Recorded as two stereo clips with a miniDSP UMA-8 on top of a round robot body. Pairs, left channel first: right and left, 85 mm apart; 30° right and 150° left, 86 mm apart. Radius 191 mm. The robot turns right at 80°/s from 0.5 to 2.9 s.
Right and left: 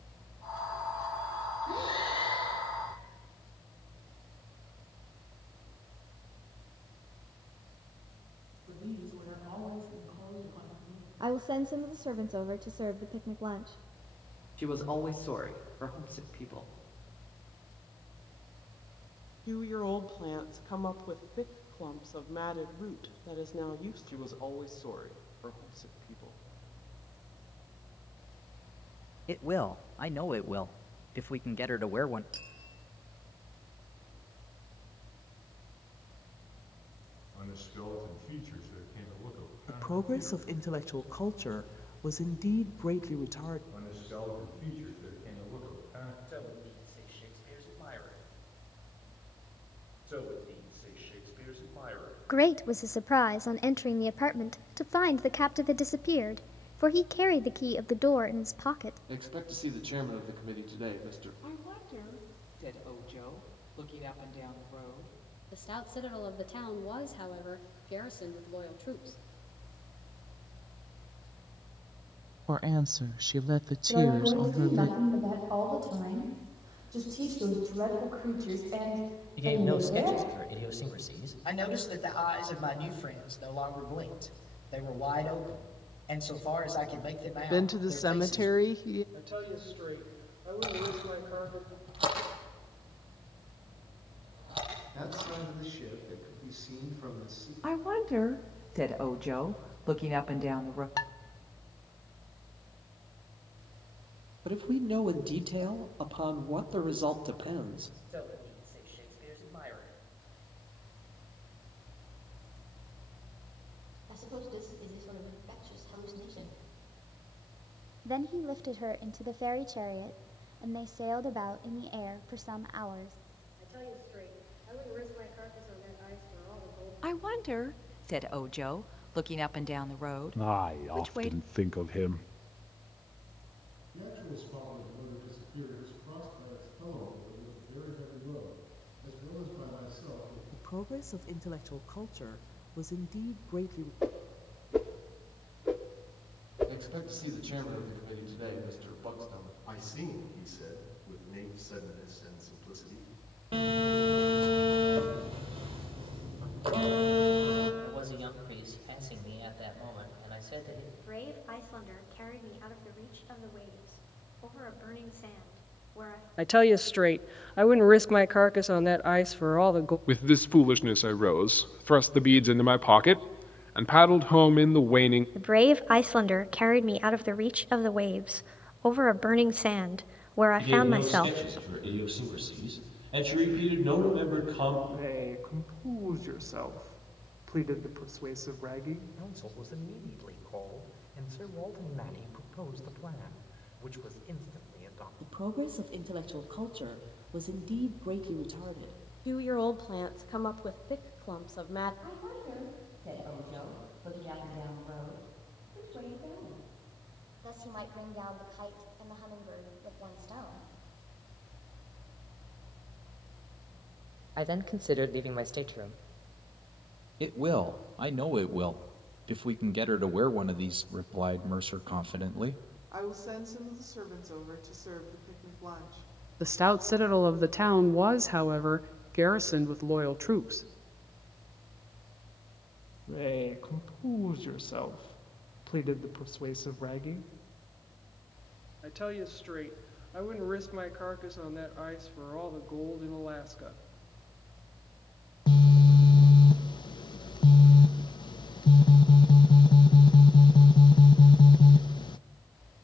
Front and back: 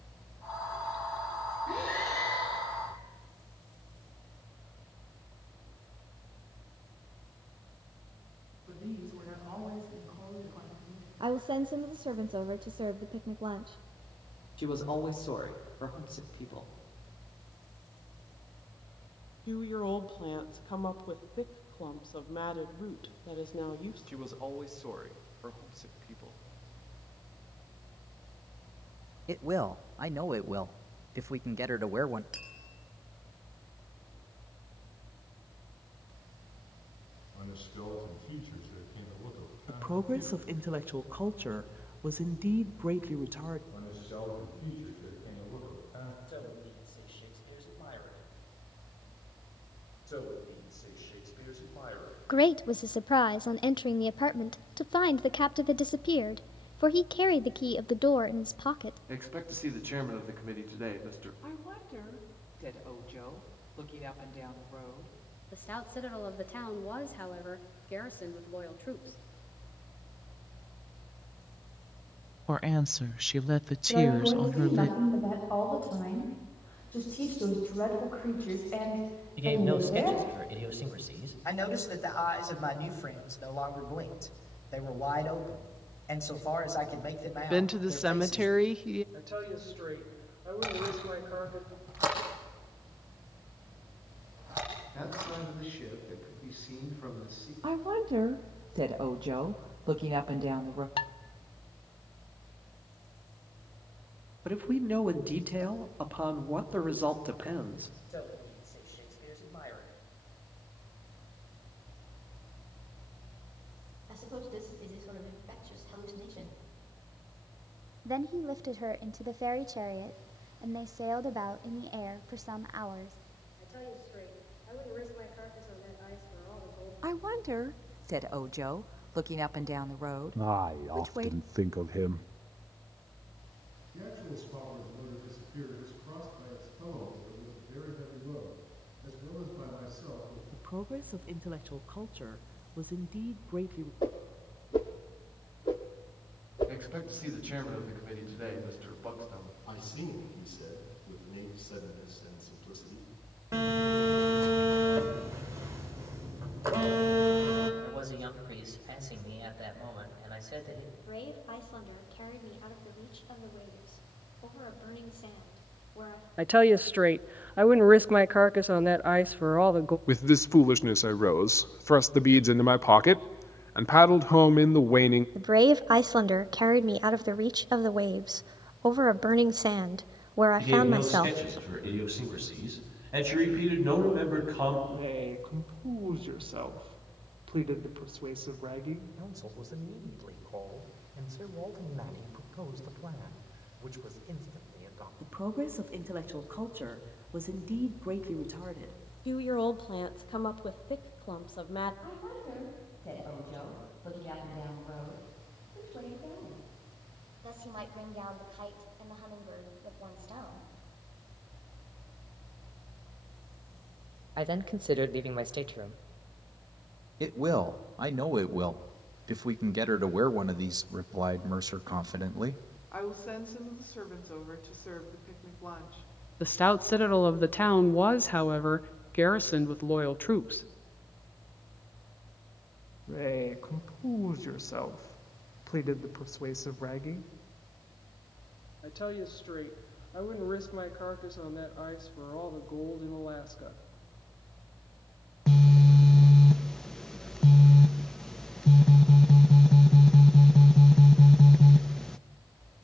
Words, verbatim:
I will send some of the servants over to serve the picnic lunch. She was always sorry for homesick people. Two-year-old plants come up with thick clumps of matted root that is now useless. She was always sorry for homesick people. It will. I know it will. If we can get her to wear one. On his skeleton features there came a look of... The progress of intellectual culture was indeed greatly retarded. On his skeleton features there came a look of... So would we say Shakespeare's admirer. So would we say Shakespeare's admirer. Great was his surprise on entering the apartment to find the captive had disappeared, for he carried the key of the door in his pocket. I expect to see the chairman of the committee today, Mister I wonder, said Ojo, looking up and down the road. The south citadel of the town was, however, garrisoned with loyal troops. For answer, she let the tears on her lips. Nothing but that all the time. Just teach those dreadful creatures and... You gave no sketches of her idiosyncrasies. I noticed that the eyes of my new friends no longer blinked. They were wide open. And so far as I could make them out... Been to the cemetery? He... I tell you straight, I wouldn't risk my carpet... That side of the ship that could be seen from the sea... I wonder, said Ojo, looking up and down the road. But if we know in detail upon what the result depends... So would we say Shakespeare's admirer. I suppose this is a sort of infectious hallucination. Then he lifted her into the fairy chariot, and they sailed about in the air for some hours. I tell you straight, I wouldn't risk my carcass on that ice for all the gold. I wonder, said Ojo, looking up and down the road. I Which often way... think of him. The actual spot where the motor disappeared is crossed by its fellow motor with a very heavy load, as well as by myself. The progress of intellectual culture was indeed greatly... I expect to see the chairman of the committee today, Mister Buckstone. I sing, he said, with innate suddenness and simplicity. There was a young priest passing me at that moment, and I said to him, Brave Icelander carried me out of the reach of the waves, over a burning sand, where... I tell you straight, I wouldn't risk my carcass on that ice for all the gold. With this foolishness I rose, thrust the beads into my pocket, and paddled home in the waning... The brave Icelander carried me out of the reach of the waves, over a burning sand, where I found myself... He gave no sketches of her idiosyncrasies, and she repeated no remembered com... Nay, compose yourself, pleaded the persuasive Raggy. Council was immediately called, and Sir Walter Matty proposed the plan, which was instantly adopted. The progress of intellectual culture was indeed greatly retarded. Two-year-old plants come up with thick clumps of mad... I wonder, said Ojo, looking up and down the road. Which way to go? Thus he might bring down the kite and the hummingbird with one stone. I then considered leaving my stateroom. It will. I know it will. If we can get her to wear one of these, replied Mercer confidently. I will send some of the servants over to serve the picnic lunch. The stout citadel of the town was, however, garrisoned with loyal troops. Nay, compose yourself, pleaded the persuasive Raggy. I tell you straight, I wouldn't risk my carcass on that ice for all the gold in Alaska.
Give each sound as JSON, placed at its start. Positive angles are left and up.
{"t": 1.7, "sound": "breathing", "azimuth_deg": -120, "distance_m": 9.0}
{"t": 8.7, "sound": "a woman speaking", "azimuth_deg": 80, "distance_m": 10.0}
{"t": 11.2, "sound": "a woman speaking", "azimuth_deg": 125, "distance_m": 0.8}
{"t": 14.6, "sound": "a man speaking", "azimuth_deg": -20, "distance_m": 3.0}
{"t": 19.5, "sound": "a woman speaking", "azimuth_deg": -50, "distance_m": 1.8}
{"t": 24.1, "sound": "a man speaking", "azimuth_deg": -125, "distance_m": 2.5}
{"t": 29.3, "sound": "a man speaking", "azimuth_deg": -155, "distance_m": 0.6}
{"t": 32.3, "sound": "tapping", "azimuth_deg": 70, "distance_m": 3.5}
{"t": 37.3, "sound": "a man speaking", "azimuth_deg": -45, "distance_m": 7.0}
{"t": 39.7, "sound": "a woman speaking", "azimuth_deg": -145, "distance_m": 1.9}
{"t": 43.7, "sound": "a man speaking", "azimuth_deg": 5, "distance_m": 7.0}
{"t": 46.3, "sound": "a man speaking", "azimuth_deg": -20, "distance_m": 7.0}
{"t": 50.1, "sound": "a man speaking", "azimuth_deg": 20, "distance_m": 7.0}
{"t": 52.3, "sound": "a woman speaking", "azimuth_deg": -40, "distance_m": 0.7}
{"t": 59.1, "sound": "a man speaking", "azimuth_deg": 85, "distance_m": 3.5}
{"t": 61.4, "sound": "a woman speaking", "azimuth_deg": -105, "distance_m": 3.5}
{"t": 65.5, "sound": "a woman speaking", "azimuth_deg": -100, "distance_m": 3.0}
{"t": 72.5, "sound": "a woman speaking", "azimuth_deg": 65, "distance_m": 0.6}
{"t": 73.9, "sound": "a woman speaking", "azimuth_deg": 40, "distance_m": 5.0}
{"t": 79.4, "sound": "a man speaking", "azimuth_deg": -145, "distance_m": 4.5}
{"t": 81.5, "sound": "a man speaking", "azimuth_deg": -85, "distance_m": 4.0}
{"t": 87.5, "sound": "a woman speaking", "azimuth_deg": -130, "distance_m": 1.1}
{"t": 89.1, "sound": "a woman speaking", "azimuth_deg": 105, "distance_m": 5.5}
{"t": 90.6, "sound": "a camera shutter", "azimuth_deg": 90, "distance_m": 9.0}
{"t": 94.9, "sound": "a man speaking", "azimuth_deg": 40, "distance_m": 9.0}
{"t": 97.6, "sound": "a woman speaking", "azimuth_deg": 175, "distance_m": 1.4}
{"t": 101.0, "sound": "dishes clattering", "azimuth_deg": -40, "distance_m": 0.5}
{"t": 104.5, "sound": "a man speaking", "azimuth_deg": 80, "distance_m": 2.0}
{"t": 108.1, "sound": "a man speaking", "azimuth_deg": 25, "distance_m": 5.0}
{"t": 114.1, "sound": "a woman speaking", "azimuth_deg": 90, "distance_m": 5.5}
{"t": 118.0, "sound": "a woman speaking", "azimuth_deg": 115, "distance_m": 1.1}
{"t": 123.6, "sound": "a woman speaking", "azimuth_deg": 25, "distance_m": 4.5}
{"t": 127.0, "sound": "a woman speaking", "azimuth_deg": -170, "distance_m": 1.0}
{"t": 130.3, "sound": "a man speaking", "azimuth_deg": -175, "distance_m": 0.6}
{"t": 133.9, "sound": "a man speaking", "azimuth_deg": 105, "distance_m": 9.0}
{"t": 140.5, "sound": "a woman speaking", "azimuth_deg": -140, "distance_m": 1.2}
{"t": 144.0, "sound": "a whoosh", "azimuth_deg": 5, "distance_m": 0.5}
{"t": 146.7, "sound": "a man speaking", "azimuth_deg": 80, "distance_m": 7.5}
{"t": 149.7, "sound": "a man speaking", "azimuth_deg": -25, "distance_m": 9.0}
{"t": 153.5, "sound": "a phone buzzing", "azimuth_deg": 95, "distance_m": 4.0}
{"t": 157.8, "sound": "a man speaking", "azimuth_deg": 110, "distance_m": 6.5}
{"t": 160.9, "sound": "a woman speaking", "azimuth_deg": -25, "distance_m": 4.0}
{"t": 166.4, "sound": "a woman speaking", "azimuth_deg": -170, "distance_m": 0.8}
{"t": 170.1, "sound": "a man speaking", "azimuth_deg": -35, "distance_m": 0.8}
{"t": 175.3, "sound": "a woman speaking", "azimuth_deg": 165, "distance_m": 1.0}
{"t": 180.6, "sound": "a man speaking", "azimuth_deg": 90, "distance_m": 7.0}
{"t": 184.9, "sound": "a woman speaking", "azimuth_deg": 145, "distance_m": 2.5}
{"t": 189.2, "sound": "a man speaking", "azimuth_deg": -165, "distance_m": 4.5}
{"t": 195.2, "sound": "a woman speaking", "azimuth_deg": 85, "distance_m": 2.5}
{"t": 199.2, "sound": "a woman speaking", "azimuth_deg": -50, "distance_m": 1.5}
{"t": 202.0, "sound": "a woman speaking", "azimuth_deg": 30, "distance_m": 8.0}
{"t": 207.4, "sound": "a woman speaking", "azimuth_deg": 130, "distance_m": 5.0}
{"t": 214.4, "sound": "a man speaking", "azimuth_deg": 125, "distance_m": 1.2}
{"t": 217.2, "sound": "a man speaking", "azimuth_deg": 105, "distance_m": 1.0}
{"t": 222.9, "sound": "a woman speaking", "azimuth_deg": 45, "distance_m": 3.5}
{"t": 226.4, "sound": "a woman speaking", "azimuth_deg": 35, "distance_m": 1.1}
{"t": 233.1, "sound": "a woman speaking", "azimuth_deg": -80, "distance_m": 1.9}
{"t": 238.8, "sound": "a woman speaking", "azimuth_deg": 5, "distance_m": 2.0}
{"t": 245.5, "sound": "a phone buzzing", "azimuth_deg": -115, "distance_m": 0.6}